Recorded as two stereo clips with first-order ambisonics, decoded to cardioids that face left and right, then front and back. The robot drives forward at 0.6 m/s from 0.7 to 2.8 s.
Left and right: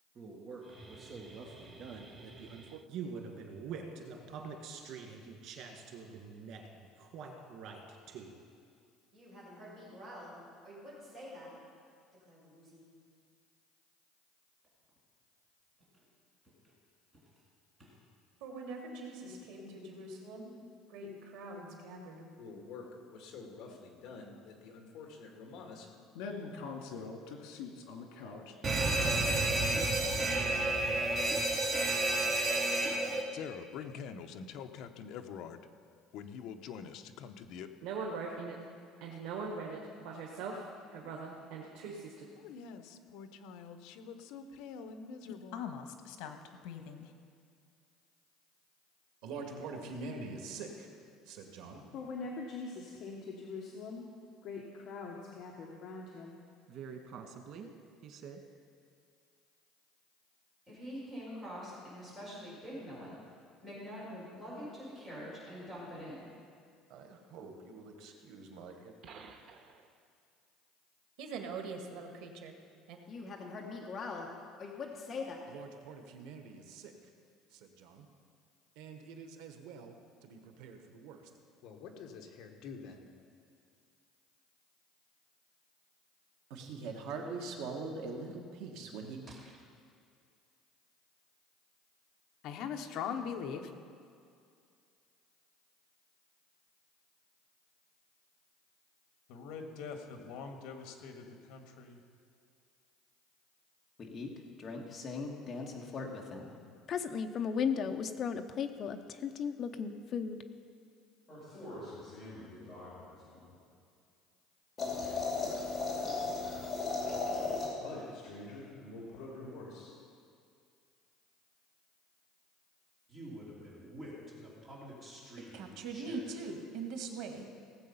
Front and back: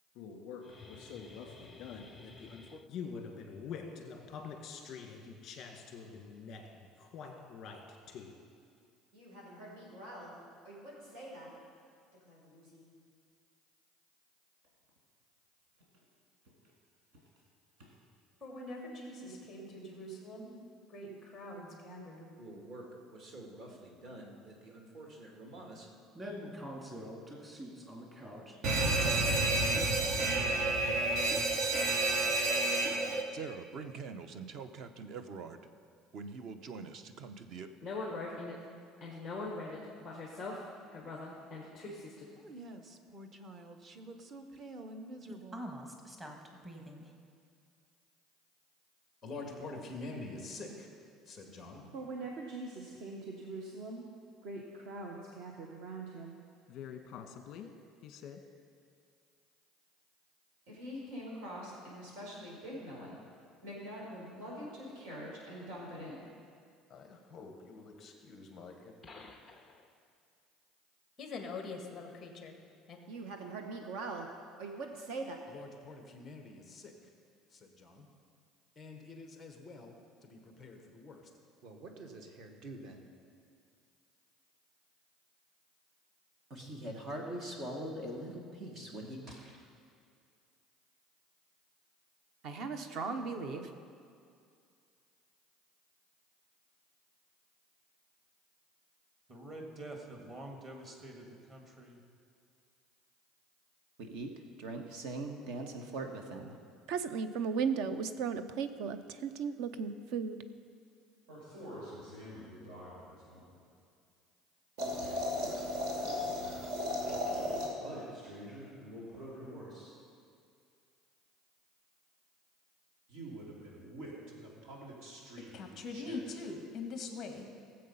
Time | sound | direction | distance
0.1 | a man speaking | 30° right | 1.6 m
2.9 | a man speaking | 55° right | 1.8 m
9.1 | a woman speaking | 155° right | 5.5 m
14.6 | a squeak | 160° right | 3 m
18.4 | a woman speaking | 80° right | 2.5 m
22.4 | a man speaking | 135° left | 2 m
26.1 | a man speaking | 105° left | 2 m
28.6 | a fire alarm | 150° right | 1.2 m
33.3 | a man speaking | 130° left | 0.7 m
37.8 | a woman speaking | 80° right | 1.4 m
42.4 | a woman speaking | 120° left | 0.9 m
45.3 | a woman speaking | 105° left | 1.3 m
49.2 | a man speaking | 80° right | 2 m
51.9 | a woman speaking | 145° left | 1.1 m
56.7 | a woman speaking | 50° right | 1.2 m
60.7 | a woman speaking | 165° right | 5 m
66.9 | a man speaking | 65° right | 1.5 m
69.0 | a gunshot | 75° right | 0.9 m
71.2 | a woman speaking | 70° right | 1.6 m
73.1 | a woman speaking | 160° left | 1.0 m
75.5 | a man speaking | 80° right | 1.3 m
81.6 | a man speaking | 135° left | 1.4 m
86.5 | a man speaking | 115° right | 1.6 m
89.3 | a gunshot | 135° right | 1.4 m
92.4 | a man speaking | 135° left | 1.0 m
99.3 | a man speaking | 115° left | 1.7 m
104.0 | a man speaking | 160° left | 1.3 m
106.9 | a woman speaking | 150° left | 0.7 m
111.3 | a man speaking | 175° left | 5.5 m
114.8 | boiling | 170° left | 2.5 m
117.8 | a man speaking | 130° left | 2.5 m
123.1 | a man speaking | 155° right | 3 m
125.4 | a woman speaking | 65° right | 1.5 m